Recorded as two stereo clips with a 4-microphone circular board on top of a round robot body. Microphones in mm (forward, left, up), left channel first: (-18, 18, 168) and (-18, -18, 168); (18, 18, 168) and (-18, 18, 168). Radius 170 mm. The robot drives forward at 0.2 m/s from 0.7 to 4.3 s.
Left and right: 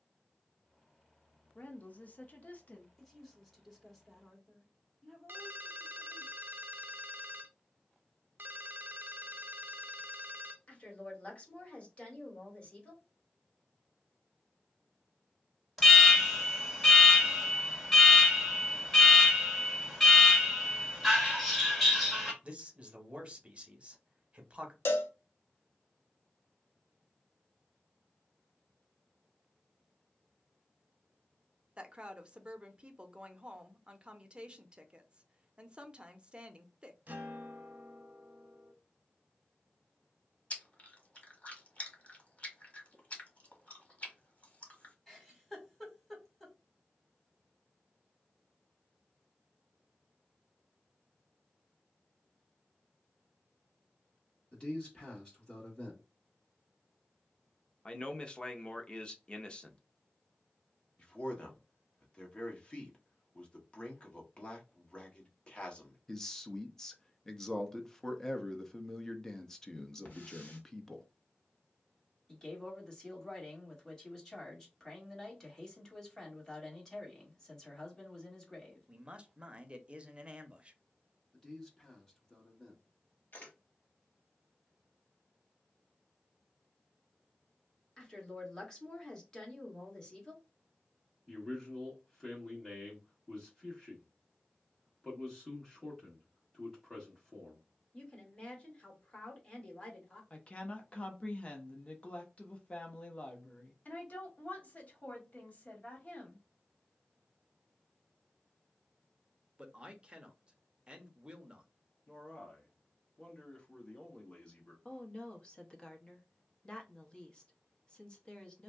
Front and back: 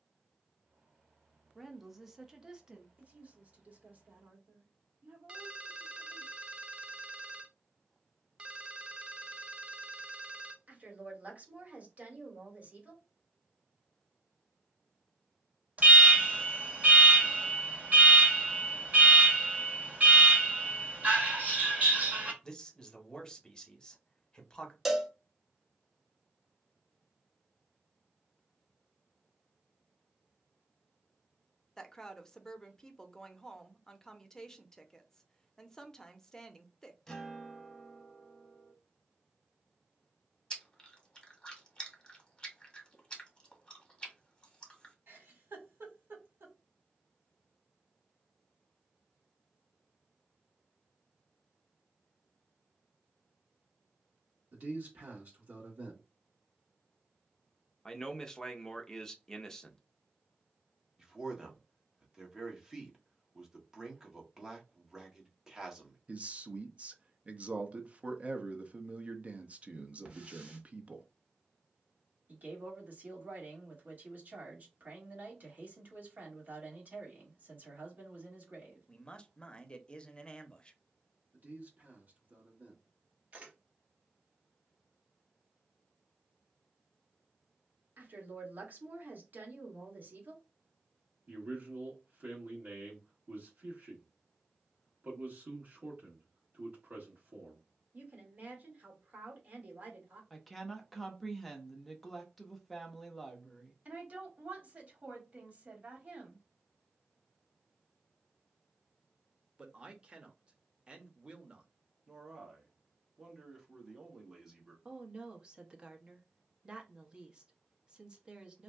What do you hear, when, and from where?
1.6 s a woman speaking: 95° left, 0.9 m; by 2.9 s 115° left, 0.9 m
3.0 s a woman speaking: 170° left, 1.6 m; by 6.3 s 175° left, 1.8 m
5.3 s a ringtone: 120° right, 0.6 m
10.7 s a woman speaking: 140° left, 1.9 m
15.8 s an alarm: 175° left, 2.5 m
22.4 s a man speaking: 55° right, 1.2 m
24.9 s a cowbell: 95° left, 0.7 m
31.8 s a woman speaking: 65° right, 0.9 m
37.1 s a guitar: 75° right, 1.1 m
40.5 s chewing: 60° left, 1.7 m
45.1 s a giggle: 170° left, 1.7 m
54.5 s a man speaking: 155° left, 2.0 m
57.9 s a man speaking: 60° left, 0.9 m
61.0 s a man speaking: 115° left, 1.4 m
66.1 s a man speaking: 160° left, 0.9 m
70.0 s a hiss: 130° left, 1.5 m
72.3 s a man speaking: 160° left, 2.0 m
78.9 s a man speaking: 50° right, 0.9 m
81.3 s a man speaking: 165° left, 1.6 m
83.3 s a camera shutter: 130° left, 0.9 m
88.0 s a woman speaking: 160° left, 1.6 m
91.3 s a man speaking: 165° left, 1.6 m
97.9 s a woman speaking: 145° left, 1.8 m
100.3 s a woman speaking: 85° left, 1.0 m
103.8 s a woman speaking: 135° left, 1.8 m
109.6 s a man speaking: 140° right, 1.0 m
112.1 s a man speaking: 110° left, 1.4 m
114.8 s a woman speaking: 135° left, 1.2 m